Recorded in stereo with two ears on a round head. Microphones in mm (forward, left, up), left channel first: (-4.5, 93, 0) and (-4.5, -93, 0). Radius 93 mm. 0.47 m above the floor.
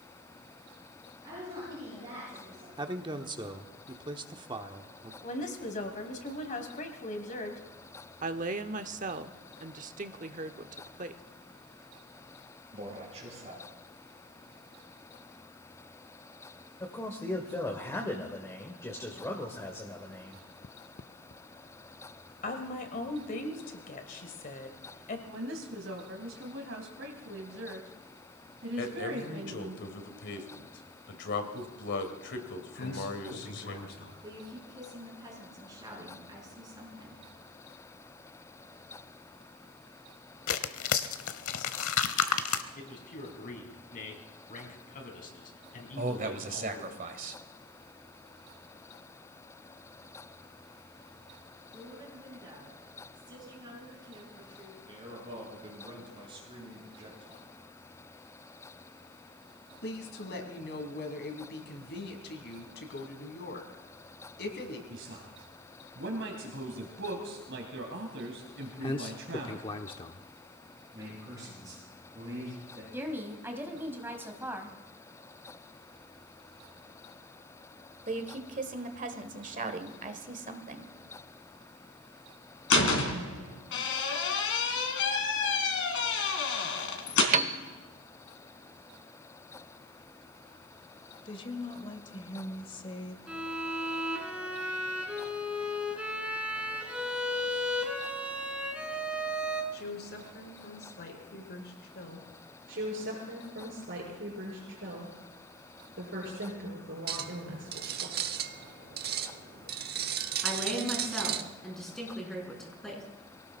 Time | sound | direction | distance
1.2 | a woman speaking | 20° right (ahead or behind) | 9 m
2.8 | a man speaking | 20° right (ahead or behind) | 1.0 m
5.2 | a woman speaking | 40° left (ahead or behind) | 3 m
8.2 | a woman speaking | 40° right (ahead or behind) | 0.9 m
12.7 | a man speaking | 35° right (ahead or behind) | 7 m
16.8 | a man speaking | 15° left (ahead or behind) | 1.8 m
20.6 | footsteps | 50° left (ahead or behind) | 0.6 m
22.4 | a woman speaking | 40° left (ahead or behind) | 1.8 m
25.3 | a woman speaking | 65° right (ahead or behind) | 2.5 m
28.8 | a man speaking | 60° left (ahead or behind) | 2.5 m
32.8 | a man speaking | 55° left (ahead or behind) | 5.5 m
34.2 | a woman speaking | 20° right (ahead or behind) | 5.5 m
40.5 | tearing paper | 75° left (ahead or behind) | 1.0 m
42.8 | a man speaking | 40° left (ahead or behind) | 3.5 m
46.0 | a man speaking | 40° right (ahead or behind) | 1.9 m
51.7 | a woman speaking | 20° right (ahead or behind) | 7.5 m
54.9 | a man speaking | 25° right (ahead or behind) | 8 m
59.8 | a woman speaking | 55° left (ahead or behind) | 3.5 m
64.9 | a man speaking | 60° right (ahead or behind) | 2.5 m
68.8 | a man speaking | 25° left (ahead or behind) | 0.8 m
70.9 | a man speaking | 20° right (ahead or behind) | 8.5 m
72.9 | a woman speaking | 10° right (ahead or behind) | 2.5 m
78.1 | a woman speaking | 40° right (ahead or behind) | 1.6 m
82.7 | a door slam | 70° left (ahead or behind) | 3 m
87.3 | a piano | 35° right (ahead or behind) | 0.8 m
91.2 | a woman speaking | 25° left (ahead or behind) | 1.7 m
93.3 | a violin | 5° right (ahead or behind) | 2 m
99.7 | a woman speaking | 55° left (ahead or behind) | 5.5 m
102.7 | a woman speaking | 55° right (ahead or behind) | 6.5 m
107.1 | a clink | 50° right (ahead or behind) | 1.0 m
110.4 | a woman speaking | centre (ahead or behind) | 5 m